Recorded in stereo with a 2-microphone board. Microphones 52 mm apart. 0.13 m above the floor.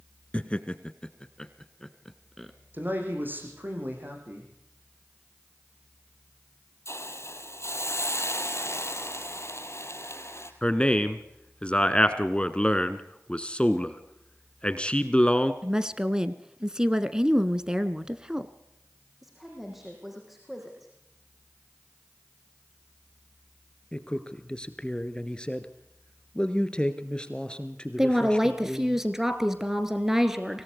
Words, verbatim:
Tonight he was supremely happy. Her name, as I afterward learned, was Sola, and she belonged... I must go in and see whether anyone was there in want of help. His penmanship was exquisite. It quickly disappeared, and he said, "Will you take Miss Lawson to the They want to light the fuse and drop these bombs on Nyjord.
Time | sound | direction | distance
0.3 | laughter | 25° left (ahead or behind) | 1.4 m
2.7 | a man speaking | 40° right (ahead or behind) | 6.5 m
6.8 | a hiss | 70° left (ahead or behind) | 2 m
10.6 | a man speaking | 25° left (ahead or behind) | 1.4 m
15.6 | a woman speaking | 15° right (ahead or behind) | 1.1 m
19.2 | a woman speaking | 5° right (ahead or behind) | 5.5 m
23.9 | a man speaking | 20° left (ahead or behind) | 1.8 m
28.0 | a woman speaking | 10° right (ahead or behind) | 2.0 m